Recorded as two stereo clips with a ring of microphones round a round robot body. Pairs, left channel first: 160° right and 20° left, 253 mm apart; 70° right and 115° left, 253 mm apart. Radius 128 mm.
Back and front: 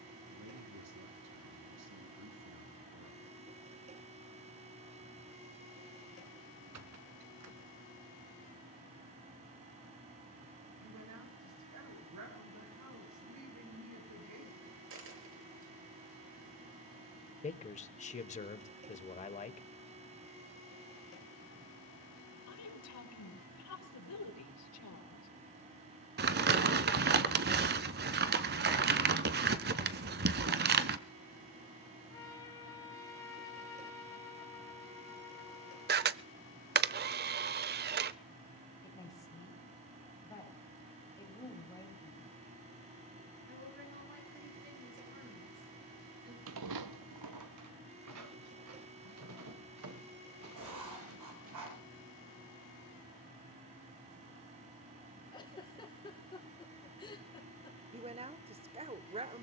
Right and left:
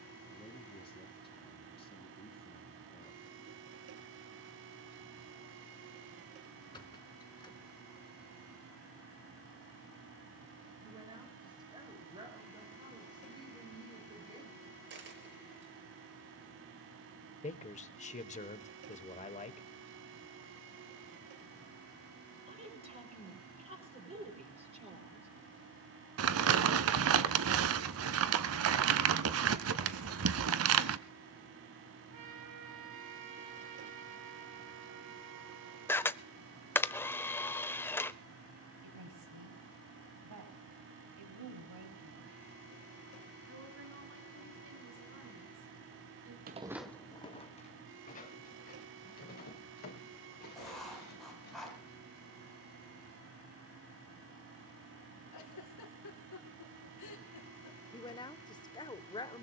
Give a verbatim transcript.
The lady who was left to see briefly her He went out discouraged. Where are the house? Leaving me at the gate. Bakers, she observed, is what I like. I am talking possibilities, Charles. It may sleep, but it won't waken me. I will bring all my pretty things and ornaments and tea. He went out to scout round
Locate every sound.
0.3 s a man speaking: straight ahead, 3 m
6.7 s a squeak: 5° left, 2 m
10.8 s a woman speaking: 40° left, 5.5 m
14.9 s a dropped coin: 65° left, 3 m
17.4 s a man speaking: 115° right, 1.4 m
22.5 s a woman speaking: straight behind, 6.5 m
26.2 s crumpling: 75° left, 0.9 m
32.1 s a trumpet: 125° left, 6 m
35.9 s a camera shutter: 10° left, 0.6 m
38.8 s a woman speaking: 125° left, 7 m
43.5 s a woman speaking: 75° left, 6.5 m
46.5 s footsteps: 60° left, 0.6 m; by 51.5 s 15° right, 7 m
50.5 s writing: 20° left, 9 m
55.3 s a giggle: 85° right, 2.5 m
57.9 s a woman speaking: 15° right, 0.9 m